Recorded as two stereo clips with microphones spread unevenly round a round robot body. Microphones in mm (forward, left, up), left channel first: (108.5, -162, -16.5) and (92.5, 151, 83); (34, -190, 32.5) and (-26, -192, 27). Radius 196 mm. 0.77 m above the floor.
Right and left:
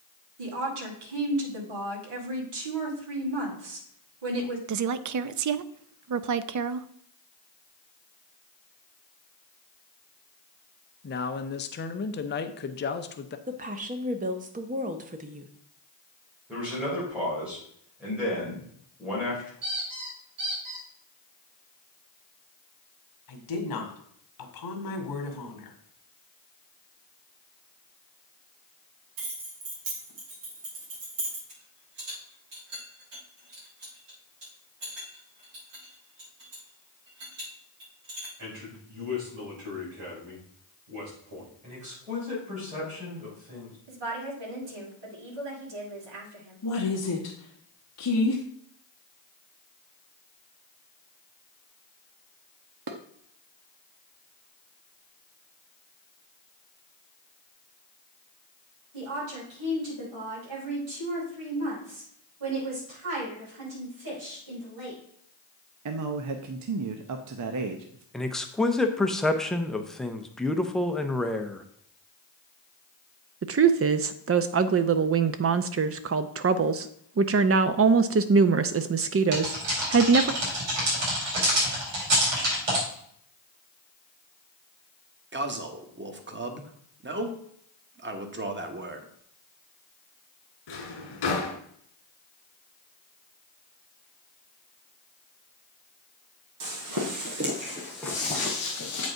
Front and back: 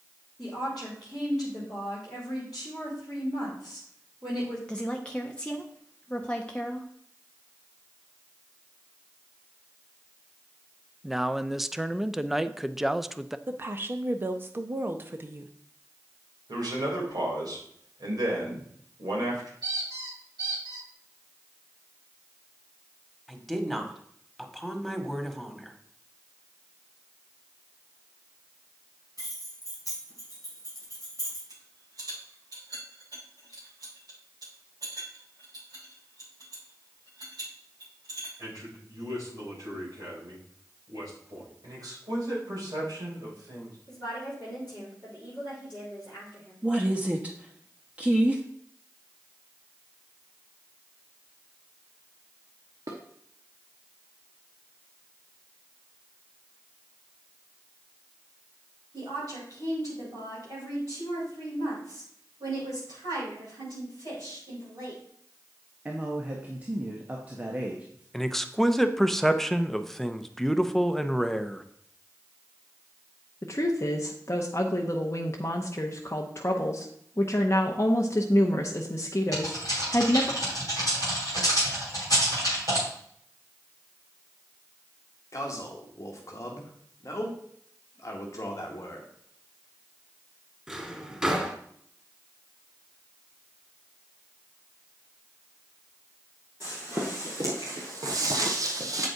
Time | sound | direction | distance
0.4 | a woman speaking | 95° left | 2 m
4.7 | a woman speaking | 75° left | 0.5 m
11.0 | a man speaking | 100° right | 0.6 m
13.5 | a woman speaking | 170° left | 0.6 m
16.5 | a man speaking | 175° right | 3 m
19.6 | a squeak | 135° left | 5.5 m
23.3 | a woman speaking | 90° right | 1.9 m
29.2 | keys jangling | 125° left | 2.5 m
31.5 | a rattle | 145° left | 5.5 m
38.4 | a man speaking | 140° left | 5 m
41.6 | a man speaking | 170° left | 4 m
43.9 | a woman speaking | 105° left | 2.5 m
46.6 | a woman speaking | 105° right | 1.4 m
52.9 | dishes clattering | 135° left | 0.7 m
58.9 | a woman speaking | 140° left | 5.5 m
65.8 | a man speaking | 135° left | 0.5 m
68.1 | a man speaking | 90° right | 0.7 m
73.4 | a woman speaking | 35° left | 0.5 m
79.3 | typing on a keyboard | 120° left | 4 m
85.3 | a man speaking | 30° left | 1.3 m
90.7 | a drawer | 95° right | 2.5 m
96.6 | footsteps | 105° left | 1.8 m